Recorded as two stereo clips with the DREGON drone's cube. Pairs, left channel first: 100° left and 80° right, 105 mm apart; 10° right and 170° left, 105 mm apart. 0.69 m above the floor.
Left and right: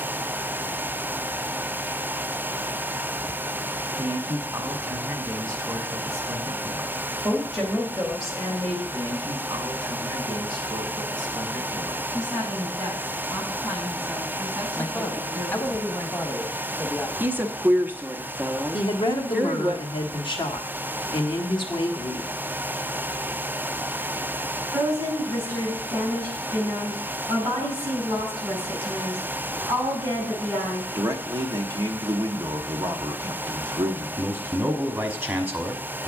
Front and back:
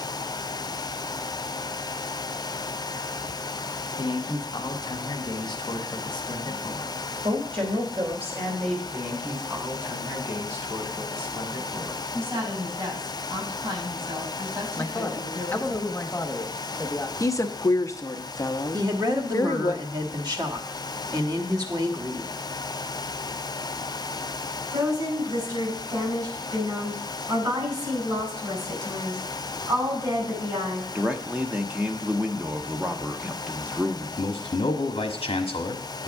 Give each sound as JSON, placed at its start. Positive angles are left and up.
{"t": 4.0, "sound": "a man speaking", "azimuth_deg": -30, "distance_m": 1.3}
{"t": 7.2, "sound": "a woman speaking", "azimuth_deg": -170, "distance_m": 3.0}
{"t": 8.9, "sound": "a man speaking", "azimuth_deg": -125, "distance_m": 2.5}
{"t": 12.1, "sound": "a woman speaking", "azimuth_deg": -145, "distance_m": 5.5}
{"t": 14.8, "sound": "a man speaking", "azimuth_deg": 45, "distance_m": 1.1}
{"t": 17.2, "sound": "a woman speaking", "azimuth_deg": -30, "distance_m": 0.7}
{"t": 18.7, "sound": "a woman speaking", "azimuth_deg": 130, "distance_m": 1.1}
{"t": 24.7, "sound": "a woman speaking", "azimuth_deg": -140, "distance_m": 4.5}
{"t": 30.9, "sound": "a man speaking", "azimuth_deg": -115, "distance_m": 0.9}
{"t": 34.2, "sound": "a man speaking", "azimuth_deg": -15, "distance_m": 1.2}